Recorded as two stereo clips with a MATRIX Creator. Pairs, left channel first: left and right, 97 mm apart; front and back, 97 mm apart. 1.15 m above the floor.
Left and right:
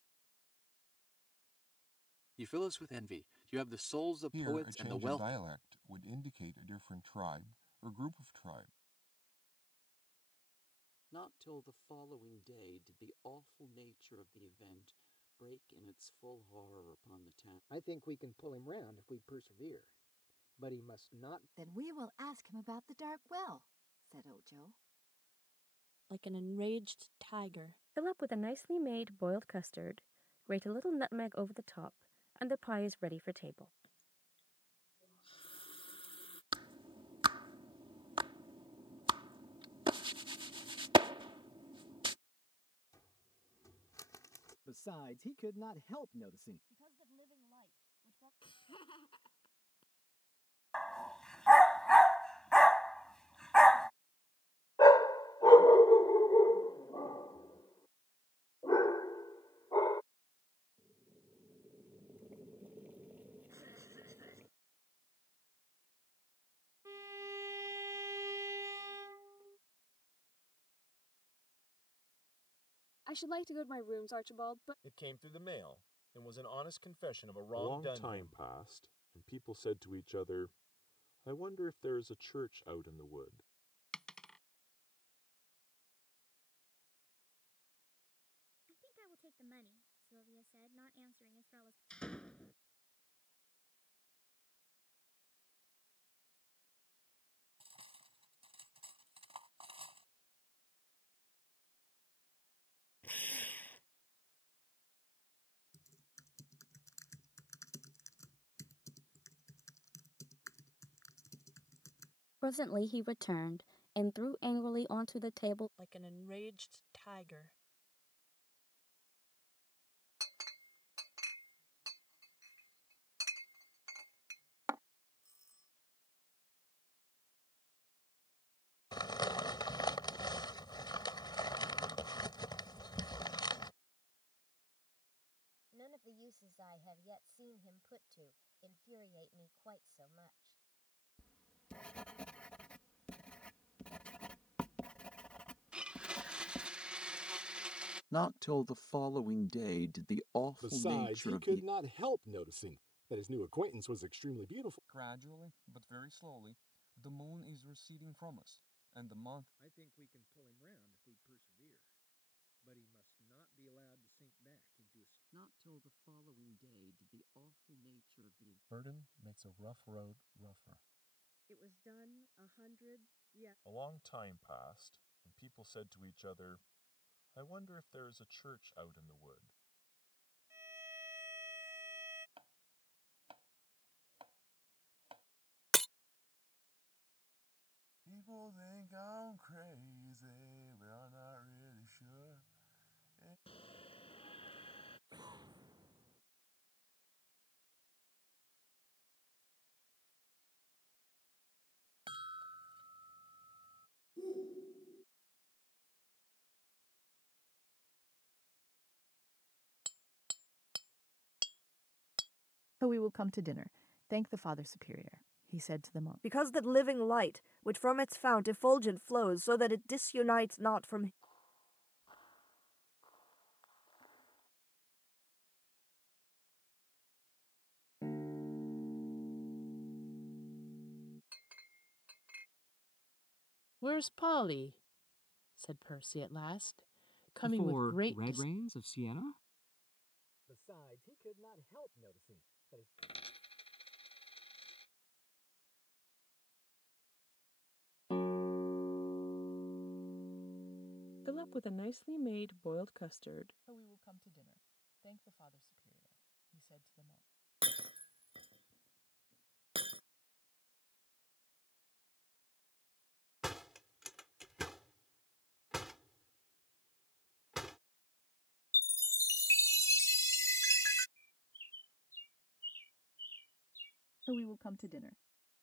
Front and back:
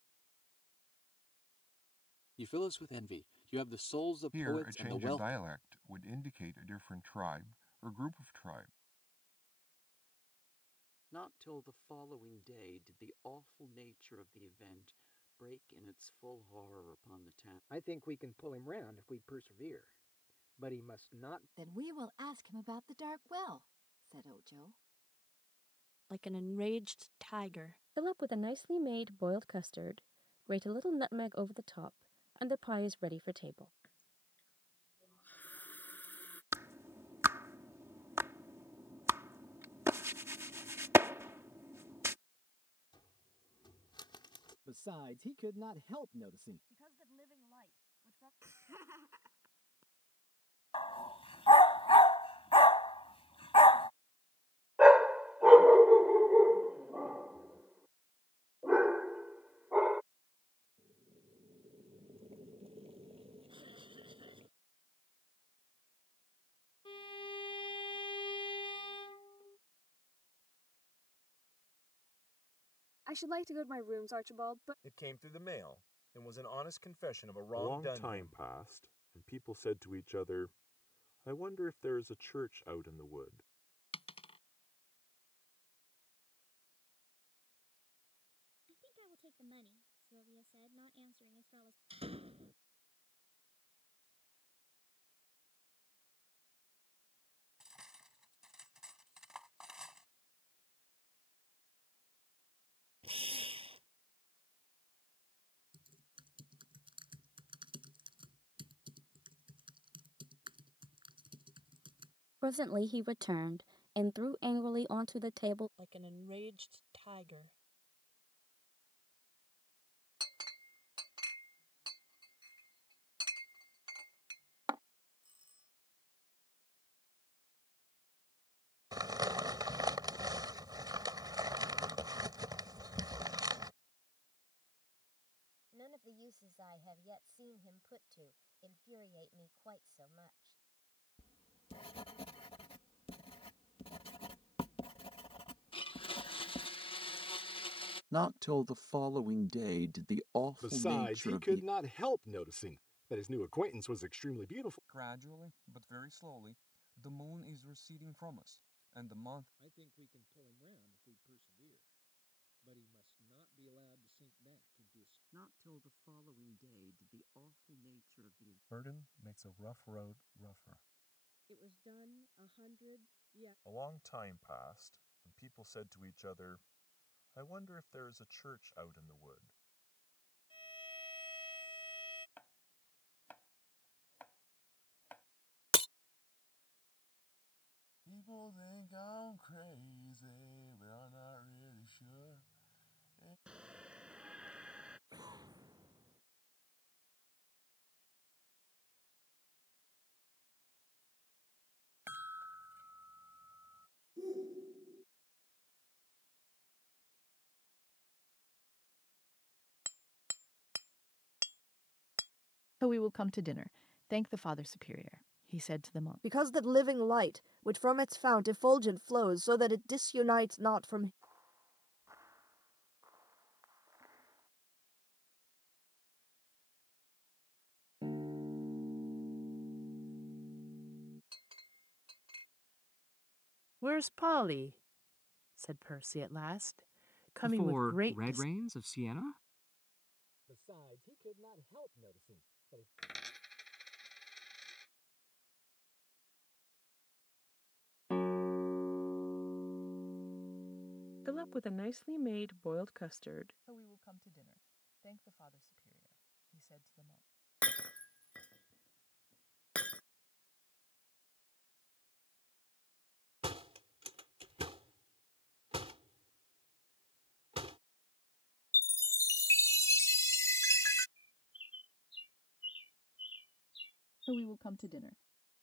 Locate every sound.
2.4 s a man speaking: 5° right
4.3 s a man speaking: 105° right
11.1 s a woman speaking: 75° left
17.7 s a man speaking: 70° left
21.6 s a woman speaking: 140° right
26.1 s a woman speaking: 100° right
28.0 s a woman speaking: 155° right
33.8 s a running tap: 70° left
36.5 s a clap: 120° right
42.9 s a cupboard door: 35° left
44.7 s a man speaking: 140° left
46.7 s a woman speaking: 110° right
48.4 s laughter: 115° left
50.7 s a dog barking: 10° left
54.8 s a dog barking: 105° left
60.8 s boiling: 165° right
63.5 s a cough: 150° right
66.8 s a violin: 30° right
73.1 s a woman speaking: 125° left
74.8 s a man speaking: 55° left
77.5 s a man speaking: 65° left
83.9 s a dropped coin: 10° left
88.7 s a woman speaking: 160° right
91.9 s a door slam: 170° left
97.6 s cutlery clinking: 95° right
103.0 s a drill: 160° left
105.7 s typing on a keyboard: 150° left
112.4 s a woman speaking: 135° left
115.8 s a woman speaking: 175° left
120.2 s a clink: 140° right
125.2 s a doorbell: 150° left
128.9 s crumpling: 130° left
135.7 s a woman speaking: 135° right
141.2 s writing: 15° left
145.7 s a blender: 10° right
148.1 s a woman speaking: 135° left
150.6 s a man speaking: 80° right
154.9 s a man speaking: 130° right
159.6 s a man speaking: 160° left
165.3 s a woman speaking: 120° right
168.7 s a man speaking: 60° right
171.5 s a woman speaking: 150° right
173.7 s a man speaking: 55° left
180.5 s a violin: 30° right
182.4 s chopping: 75° right
185.7 s breaking glass: 5° left
188.1 s singing: 30° right
193.5 s a shout: 100° left
195.1 s an explosion: 130° right
202.1 s a chime: 115° right
204.2 s a shout: 130° left
209.8 s hammering: 115° right
212.8 s a woman speaking: 75° right
216.2 s a woman speaking: 150° left
221.2 s footsteps: 115° left; by 224.5 s 125° left
228.0 s a guitar: 145° left
231.3 s a clink: 160° right
233.8 s a woman speaking: 115° left
237.4 s a man speaking: 90° left
240.5 s a man speaking: 155° left
243.0 s a dropped coin: 90° left
248.1 s a guitar: 75° left
251.2 s a woman speaking: 80° left
253.7 s a woman speaking: 55° left
257.6 s breaking glass: 75° right
263.4 s a door slam: 175° right
268.7 s a chime: 50° left
271.2 s a bird: 25° left
274.3 s a woman speaking: 30° left